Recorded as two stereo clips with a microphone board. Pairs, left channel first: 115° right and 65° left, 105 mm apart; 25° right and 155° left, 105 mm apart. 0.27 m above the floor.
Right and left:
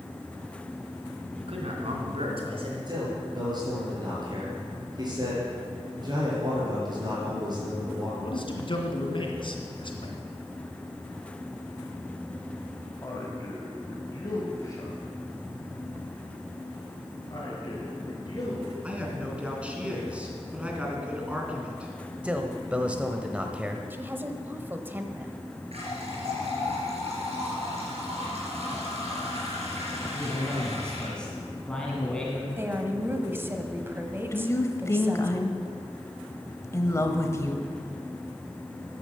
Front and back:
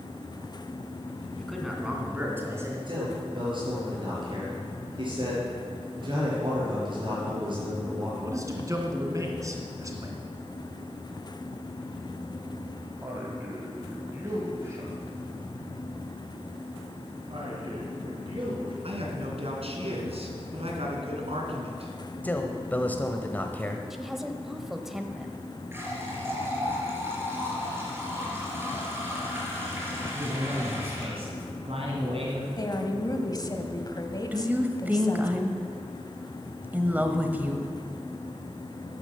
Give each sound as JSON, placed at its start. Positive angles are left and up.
{"t": 1.4, "sound": "a man speaking", "azimuth_deg": 60, "distance_m": 2.5}
{"t": 2.9, "sound": "a man speaking", "azimuth_deg": 115, "distance_m": 6.5}
{"t": 8.2, "sound": "a man speaking", "azimuth_deg": -145, "distance_m": 2.0}
{"t": 13.0, "sound": "a man speaking", "azimuth_deg": -155, "distance_m": 1.6}
{"t": 17.3, "sound": "a man speaking", "azimuth_deg": -165, "distance_m": 4.5}
{"t": 18.8, "sound": "a man speaking", "azimuth_deg": 145, "distance_m": 2.5}
{"t": 22.2, "sound": "a man speaking", "azimuth_deg": 15, "distance_m": 0.9}
{"t": 23.9, "sound": "a woman speaking", "azimuth_deg": 75, "distance_m": 0.9}
{"t": 25.7, "sound": "a running tap", "azimuth_deg": 90, "distance_m": 4.0}
{"t": 30.1, "sound": "a man speaking", "azimuth_deg": 165, "distance_m": 2.0}
{"t": 32.6, "sound": "a woman speaking", "azimuth_deg": 10, "distance_m": 1.3}
{"t": 34.3, "sound": "a woman speaking", "azimuth_deg": -145, "distance_m": 1.2}